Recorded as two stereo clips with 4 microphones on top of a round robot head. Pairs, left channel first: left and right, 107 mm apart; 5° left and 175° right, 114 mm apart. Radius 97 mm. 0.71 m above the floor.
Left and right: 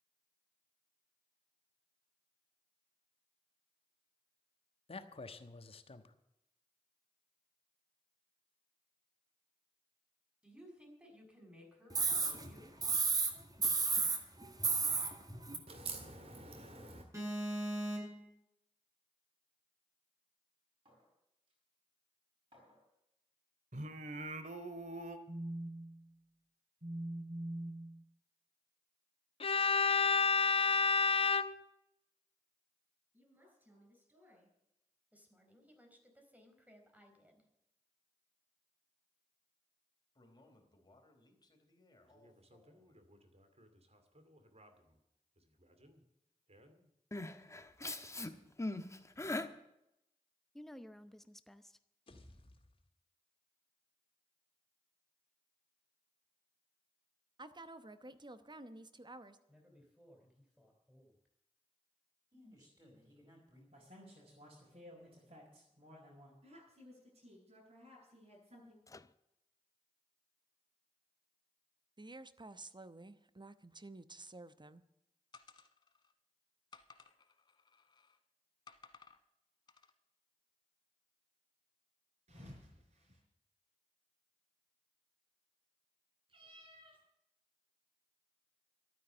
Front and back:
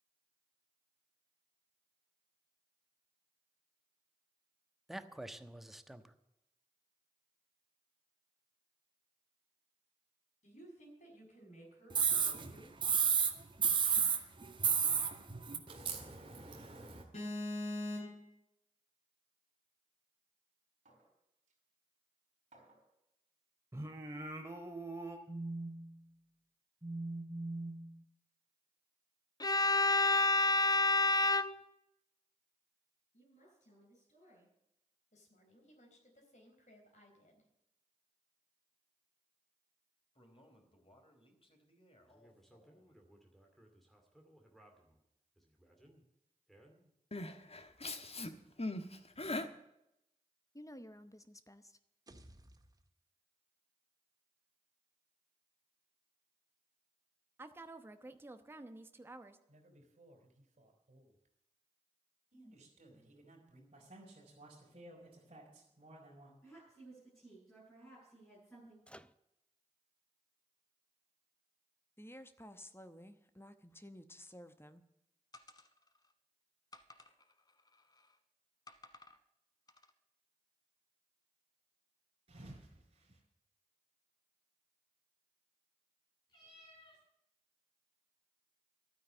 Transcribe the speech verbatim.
That question was a stumper. Do you think that you can make her follow you? You must tell me the story. This morning he lunched at the same crib I did. For a moment, the water leaps into the air. Over something of which a doctor at this hospital had robbed him, as he imagined, and... You know your own business best. I've got over a great deal of ground in these two hours. Never before had he thought old. He understood that he could not breathe. Licentious wants to feel its effects more than one. Perhaps he was fatigued, or perhaps he had something... The years passed slowly, and I continued to serve them.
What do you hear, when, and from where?
4.9 s a man speaking: 100° left, 1.2 m
10.4 s a woman speaking: 10° right, 6.5 m
11.9 s a scream: 135° right, 1.9 m
15.7 s a crack: 125° right, 2 m
17.1 s an alarm: 30° right, 9 m
20.9 s a clink: 145° right, 5.5 m
23.7 s singing: 100° right, 0.9 m
25.3 s a phone buzzing: 100° right, 2.5 m
29.4 s a violin: 60° left, 0.7 m
33.1 s a woman speaking: 20° right, 10 m
35.1 s a woman speaking: 15° right, 4 m
40.1 s a man speaking: 40° left, 3.5 m
42.0 s a man speaking: 80° right, 2.5 m
47.1 s crying: 30° left, 1.2 m
50.5 s a woman speaking: 5° left, 0.9 m
52.1 s a pop: 130° left, 1.8 m
57.4 s a woman speaking: 110° right, 1.0 m
59.5 s a man speaking: 170° right, 3.5 m
62.3 s a man speaking: 150° right, 5 m
63.7 s a man speaking: 125° right, 5 m
66.4 s a woman speaking: 65° right, 9 m
68.9 s a microwave: 80° left, 0.6 m
72.0 s a woman speaking: 60° right, 0.8 m
75.3 s a dropped coin: 55° left, 0.9 m
82.3 s a thud: 125° right, 4.5 m
86.3 s a cat meowing: 50° right, 5.5 m